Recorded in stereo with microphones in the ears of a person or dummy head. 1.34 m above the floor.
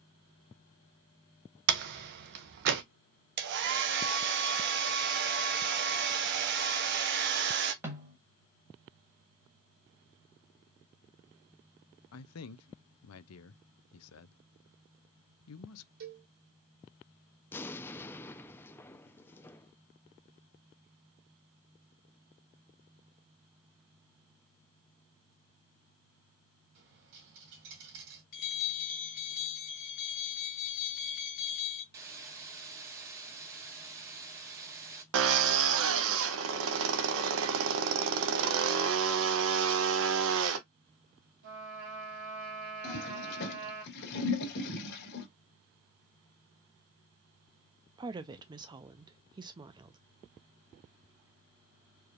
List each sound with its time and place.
1.7 s a door slam: 60° right (ahead or behind), 0.8 m
3.4 s a hair dryer: 65° right (ahead or behind), 0.7 m
7.8 s a snare drum: 15° right (ahead or behind), 1.4 m
12.1 s a man speaking: 85° left, 0.5 m
16.0 s a cowbell: 70° right (ahead or behind), 2.5 m
17.5 s an explosion: 10° left (ahead or behind), 0.5 m
26.8 s a dropped coin: 65° right (ahead or behind), 2.5 m
28.3 s a bell: 50° left (ahead or behind), 1.6 m
31.9 s a hiss: 15° right (ahead or behind), 1.2 m
35.1 s a drill: 80° right, 0.9 m
41.4 s a trumpet: 80° right, 2 m
42.8 s a toilet flushing: 60° left (ahead or behind), 1.6 m
48.0 s a woman speaking: 25° right (ahead or behind), 0.5 m